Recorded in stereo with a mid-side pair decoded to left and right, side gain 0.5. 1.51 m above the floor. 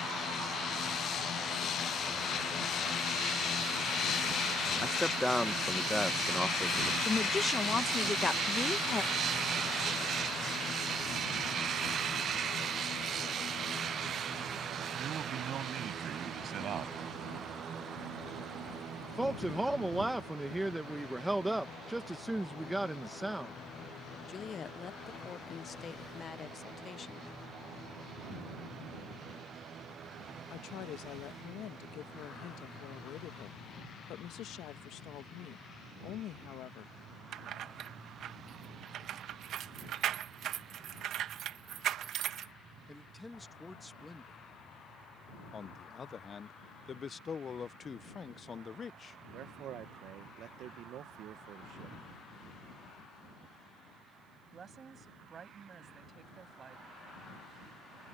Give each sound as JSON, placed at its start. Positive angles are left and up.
{"t": 4.8, "sound": "a man speaking", "azimuth_deg": 5}
{"t": 7.0, "sound": "a woman speaking", "azimuth_deg": 25}
{"t": 15.0, "sound": "a man speaking", "azimuth_deg": -55}
{"t": 19.1, "sound": "a man speaking", "azimuth_deg": -10}
{"t": 24.3, "sound": "a woman speaking", "azimuth_deg": 40}
{"t": 30.5, "sound": "a woman speaking", "azimuth_deg": 70}
{"t": 37.3, "sound": "keys jangling", "azimuth_deg": -65}
{"t": 42.9, "sound": "a man speaking", "azimuth_deg": 15}
{"t": 45.5, "sound": "a man speaking", "azimuth_deg": 35}
{"t": 49.3, "sound": "a man speaking", "azimuth_deg": -65}
{"t": 54.5, "sound": "a woman speaking", "azimuth_deg": -40}